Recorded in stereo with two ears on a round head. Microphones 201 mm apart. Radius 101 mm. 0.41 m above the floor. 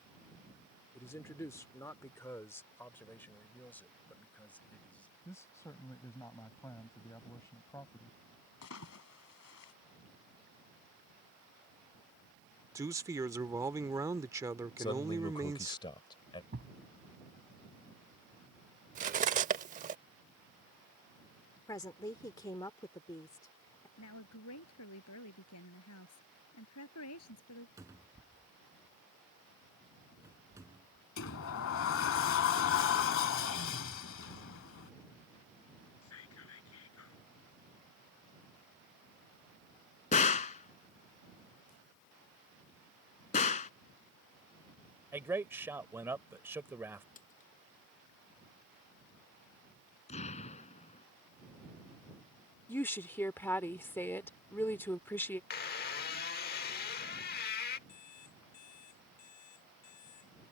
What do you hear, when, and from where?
0.9 s a man speaking: 10° left (ahead or behind); by 5.2 s 5° left (ahead or behind)
5.2 s a man speaking: 15° left (ahead or behind)
8.6 s a splash: 70° left (ahead or behind)
12.8 s a man speaking: 15° right (ahead or behind)
14.8 s a man speaking: 20° left (ahead or behind)
16.5 s a thud: 50° right (ahead or behind)
18.9 s cutlery clinking: 35° right (ahead or behind)
21.7 s a woman speaking: 15° left (ahead or behind)
24.0 s a woman speaking: 75° left (ahead or behind)
27.8 s a cupboard door: 15° right (ahead or behind)
31.2 s a sliding door: 60° left (ahead or behind)
36.0 s whispering: 70° left (ahead or behind)
40.1 s a gunshot: 35° left (ahead or behind)
45.1 s a man speaking: 10° right (ahead or behind)
47.1 s a splash: 35° left (ahead or behind)
50.1 s an explosion: 30° left (ahead or behind)
52.7 s a woman speaking: 10° left (ahead or behind)
55.5 s a squeak: 45° left (ahead or behind)
57.9 s an alarm clock: 90° left